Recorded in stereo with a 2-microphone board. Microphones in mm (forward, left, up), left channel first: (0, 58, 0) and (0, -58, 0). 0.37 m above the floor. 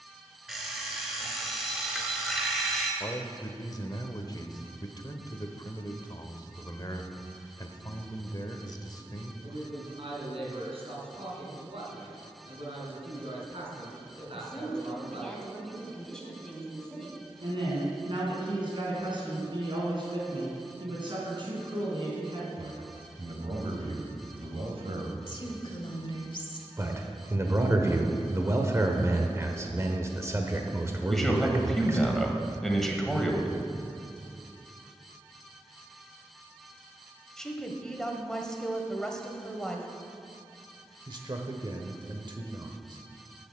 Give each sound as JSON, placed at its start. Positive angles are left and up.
{"t": 0.5, "sound": "an alarm clock", "side_deg": -5, "distance_m": 2.0}
{"t": 3.0, "sound": "a man speaking", "side_deg": 35, "distance_m": 1.0}
{"t": 9.4, "sound": "a man speaking", "side_deg": -55, "distance_m": 3.5}
{"t": 14.3, "sound": "a woman speaking", "side_deg": 5, "distance_m": 2.0}
{"t": 17.4, "sound": "a man speaking", "side_deg": -45, "distance_m": 3.5}
{"t": 22.6, "sound": "a man speaking", "side_deg": -55, "distance_m": 2.0}
{"t": 25.3, "sound": "a woman speaking", "side_deg": 45, "distance_m": 1.5}
{"t": 26.8, "sound": "a man speaking", "side_deg": -25, "distance_m": 1.1}
{"t": 31.1, "sound": "a man speaking", "side_deg": 5, "distance_m": 1.7}
{"t": 37.4, "sound": "a woman speaking", "side_deg": 5, "distance_m": 1.4}
{"t": 41.1, "sound": "a man speaking", "side_deg": -40, "distance_m": 1.0}